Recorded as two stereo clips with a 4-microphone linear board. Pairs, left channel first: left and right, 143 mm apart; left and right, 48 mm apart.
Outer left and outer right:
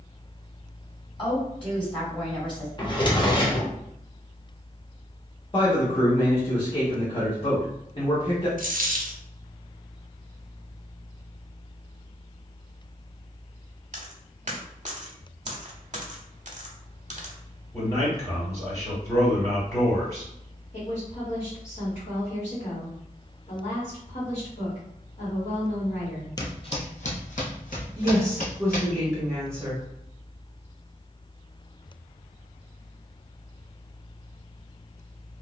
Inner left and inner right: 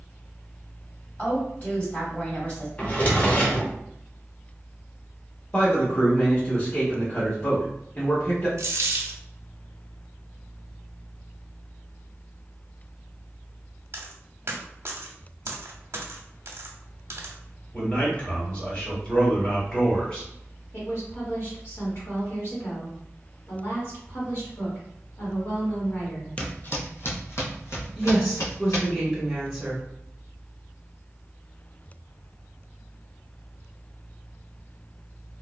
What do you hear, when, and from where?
1.2 s a woman speaking: 35° left (ahead or behind), 1.8 m
2.8 s a drawer: 30° left (ahead or behind), 0.7 m
5.5 s a man speaking: 35° left (ahead or behind), 1.0 m
8.6 s a dropped coin: 65° right (ahead or behind), 0.6 m
13.9 s a dropped coin: 50° right (ahead or behind), 0.7 m
17.7 s a man speaking: 25° left (ahead or behind), 1.9 m
20.7 s a woman speaking: 45° left (ahead or behind), 1.6 m
26.4 s footsteps: 25° left (ahead or behind), 0.5 m; by 28.9 s 70° left (ahead or behind), 2.0 m
27.9 s a woman speaking: 5° left (ahead or behind), 1.4 m